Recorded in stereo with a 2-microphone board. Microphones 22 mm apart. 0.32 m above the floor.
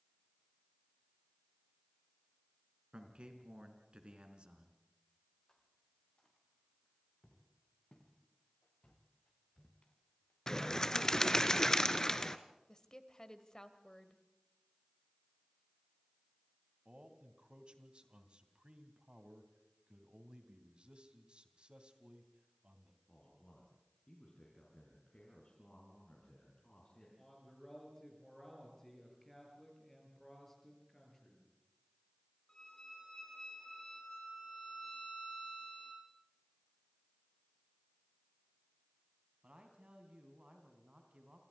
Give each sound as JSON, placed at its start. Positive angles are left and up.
{"t": 2.9, "sound": "a man speaking", "side_deg": -55, "distance_m": 3.0}
{"t": 5.5, "sound": "footsteps", "side_deg": 30, "distance_m": 4.5}
{"t": 10.5, "sound": "a bird", "side_deg": 25, "distance_m": 1.0}
{"t": 12.7, "sound": "a woman speaking", "side_deg": 35, "distance_m": 1.6}
{"t": 16.9, "sound": "a man speaking", "side_deg": -55, "distance_m": 2.5}
{"t": 23.1, "sound": "a man speaking", "side_deg": 60, "distance_m": 5.0}
{"t": 27.2, "sound": "a man speaking", "side_deg": 15, "distance_m": 7.0}
{"t": 32.5, "sound": "a violin", "side_deg": 40, "distance_m": 7.0}
{"t": 39.4, "sound": "a man speaking", "side_deg": -60, "distance_m": 3.0}